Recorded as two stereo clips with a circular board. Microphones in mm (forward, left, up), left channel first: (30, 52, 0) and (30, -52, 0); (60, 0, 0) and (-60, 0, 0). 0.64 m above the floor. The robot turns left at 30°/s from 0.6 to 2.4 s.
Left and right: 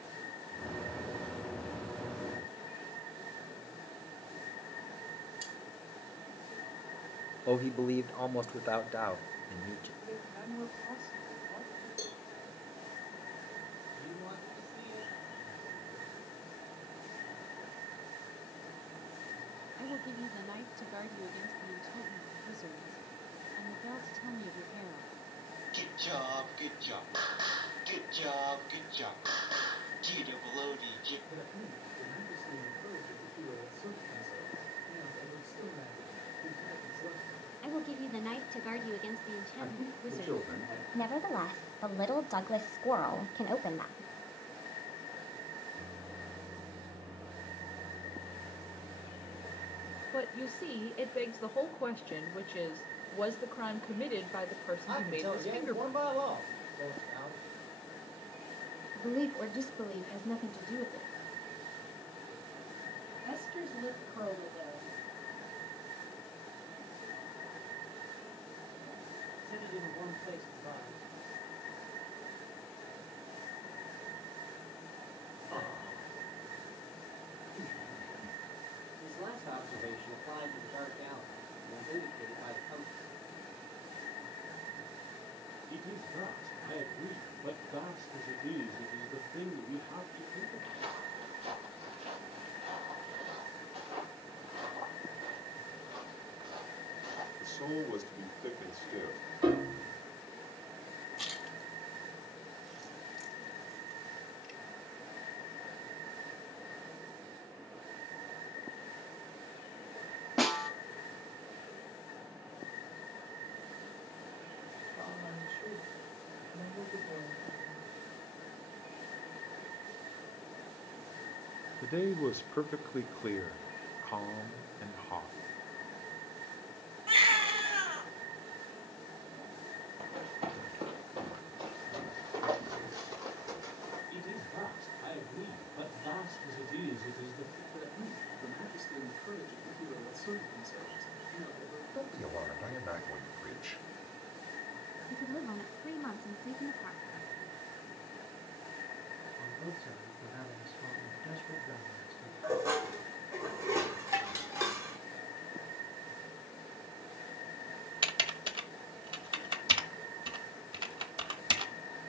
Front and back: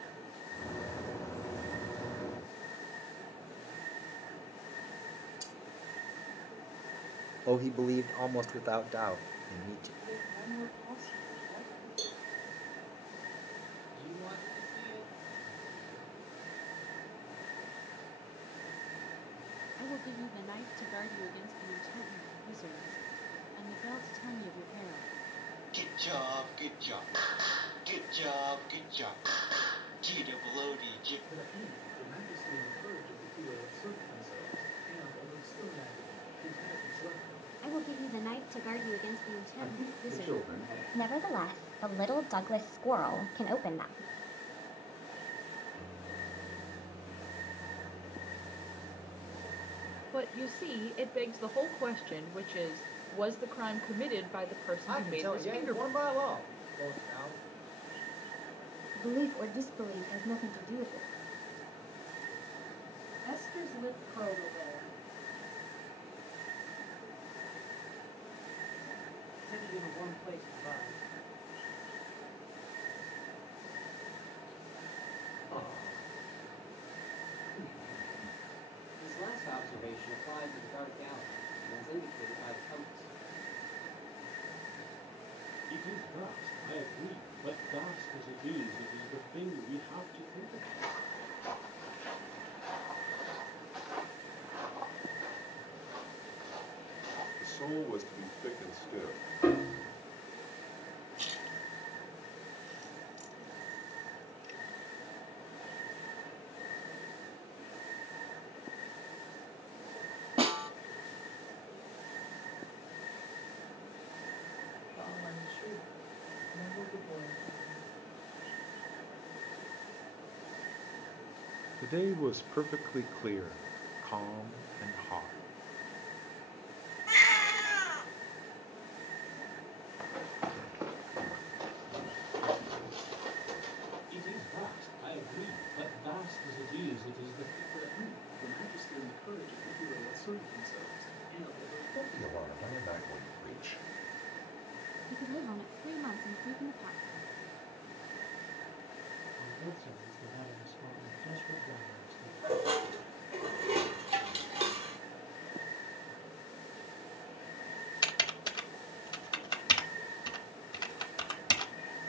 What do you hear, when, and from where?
5.4 s cutlery clinking: 120° right, 1.2 m
7.5 s a man speaking: 140° left, 0.6 m
10.0 s a woman speaking: 165° right, 1.7 m
12.0 s a cowbell: 155° right, 1.7 m
13.9 s a man speaking: 125° right, 7.5 m
19.8 s a woman speaking: 50° right, 0.7 m
25.7 s singing: 130° right, 1.0 m
31.3 s a man speaking: 95° right, 2 m
37.6 s a woman speaking: 30° left, 0.8 m
39.6 s a man speaking: 140° right, 2.5 m
40.9 s a woman speaking: 45° left, 0.8 m
45.8 s a microwave: 115° right, 4.5 m
50.1 s a woman speaking: 120° left, 0.7 m
54.9 s a man speaking: 105° right, 3.5 m
59.0 s a woman speaking: 155° left, 1.1 m
63.2 s a woman speaking: 110° right, 6 m
69.4 s a man speaking: 70° right, 3 m
75.5 s laughter: 15° right, 2.5 m
79.0 s a man speaking: 55° right, 4.5 m
85.7 s a man speaking: 135° right, 7.5 m
90.6 s footsteps: 65° right, 5 m; by 97.3 s 130° right, 6 m
97.4 s a man speaking: 55° right, 1.6 m
99.4 s a piano: 55° right, 1.8 m
101.2 s a splash: straight behind, 1.5 m
110.4 s a snare drum: straight behind, 1.3 m
115.0 s a woman speaking: 35° right, 3.5 m
121.8 s a man speaking: 130° left, 0.5 m
127.1 s a baby crying: 60° right, 1.8 m
130.0 s running footsteps: 95° right, 2.5 m; by 134.0 s 145° right, 4.5 m
134.1 s a man speaking: 135° right, 6 m
137.7 s a man speaking: 35° right, 5 m
141.9 s a man speaking: 5° right, 2.5 m
145.1 s a woman speaking: 150° left, 1.1 m
149.4 s a man speaking: 170° right, 4 m
152.4 s dishes clattering: 150° right, 1.6 m
158.0 s typing on a keyboard: 50° right, 1.0 m